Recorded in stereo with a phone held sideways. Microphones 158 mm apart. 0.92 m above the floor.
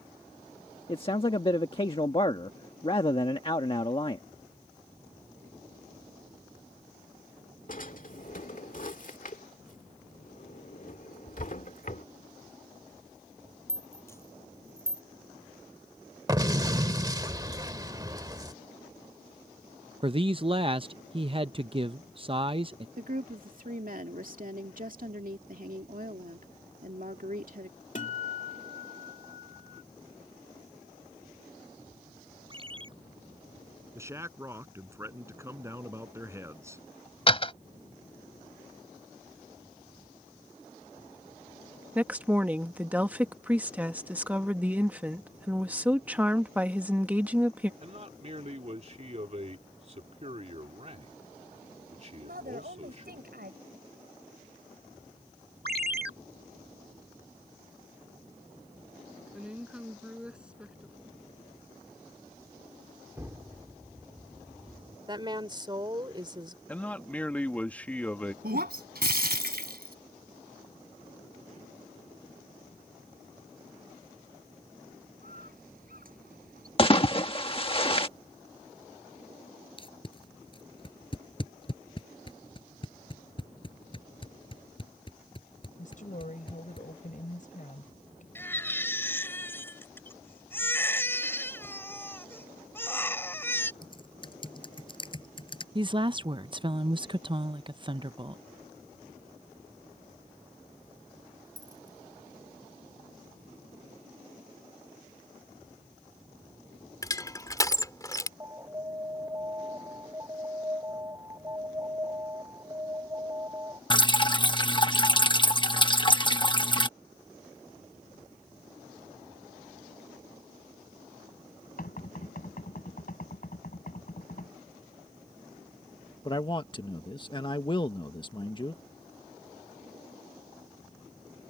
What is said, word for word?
It sounds like a bit of occasional barter, rather than an out-and-out alliance. For these last, he had to give size. The group of the three men were standing just underneath the hanging oil lamp, and Marguerite had a... The shack rocked and threatened to come down about their heads. Next morning, the Delphic priestess discovered the infant and was so charmed by his engaging appearance. And not merely was she of a superior rank, but she Mother, also only think I... An incongruous spectacle. That man's soul is his... And not merely was she of a... Whoops! Mister Lorry held it open in his palm. These last words fell on Mousqueton like a thunderbolt. But I want to know this, and I will know this, mind you.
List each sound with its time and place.
0.9 s a man speaking: 35° left (ahead or behind)
7.7 s a drawer: 60° left (ahead or behind)
13.7 s a rattle: 15° left (ahead or behind)
16.3 s an explosion: 25° right (ahead or behind)
20.0 s a man speaking: 35° right (ahead or behind)
23.0 s a woman speaking: 60° right (ahead or behind)
27.9 s a guitar: 50° left (ahead or behind)
32.5 s a ringtone: 35° right (ahead or behind)
34.0 s a man speaking: 15° right (ahead or behind)
37.3 s a door slam: 35° left (ahead or behind)
42.0 s a woman speaking: 10° right (ahead or behind)
47.8 s a man speaking: 45° right (ahead or behind)
52.2 s a woman speaking: 80° right
55.6 s a ringtone: 85° right
59.3 s a woman speaking: 5° right (ahead or behind)
63.1 s an explosion: 20° right (ahead or behind)
65.1 s a woman speaking: 30° right (ahead or behind)
66.7 s a man speaking: 10° left (ahead or behind)
68.4 s breaking glass: 80° right
75.2 s a bird: 65° right (ahead or behind)
76.8 s a splash: 35° left (ahead or behind)
79.8 s tape being pulled: 30° left (ahead or behind)
85.8 s a woman speaking: 55° left (ahead or behind)
88.3 s a baby crying: 15° left (ahead or behind)
93.8 s typing on a keyboard: 30° left (ahead or behind)
95.8 s a woman speaking: 30° right (ahead or behind)
101.6 s a dropped coin: 20° right (ahead or behind)
107.0 s crushing: 20° left (ahead or behind)
108.4 s an alarm: 20° right (ahead or behind)
113.9 s dripping: 30° left (ahead or behind)
121.8 s knocking: 65° left (ahead or behind)
126.2 s a man speaking: 30° left (ahead or behind)